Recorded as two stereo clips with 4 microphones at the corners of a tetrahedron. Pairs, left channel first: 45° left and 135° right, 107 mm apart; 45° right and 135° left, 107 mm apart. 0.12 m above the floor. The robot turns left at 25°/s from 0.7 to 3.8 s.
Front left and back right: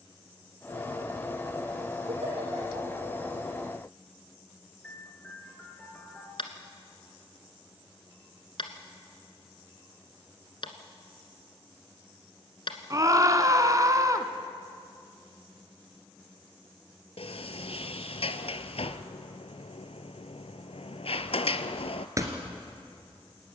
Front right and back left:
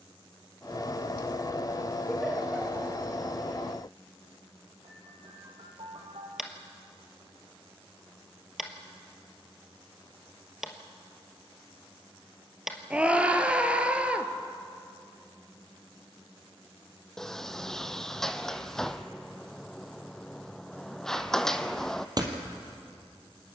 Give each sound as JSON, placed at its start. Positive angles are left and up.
{"t": 2.1, "sound": "a giggle", "azimuth_deg": -135, "distance_m": 7.5}
{"t": 4.8, "sound": "a piano", "azimuth_deg": 120, "distance_m": 2.0}
{"t": 6.4, "sound": "tapping", "azimuth_deg": 50, "distance_m": 1.5}
{"t": 12.9, "sound": "a scream", "azimuth_deg": -155, "distance_m": 1.7}
{"t": 17.2, "sound": "a sliding door", "azimuth_deg": 40, "distance_m": 0.8}
{"t": 22.2, "sound": "a door slam", "azimuth_deg": 175, "distance_m": 2.5}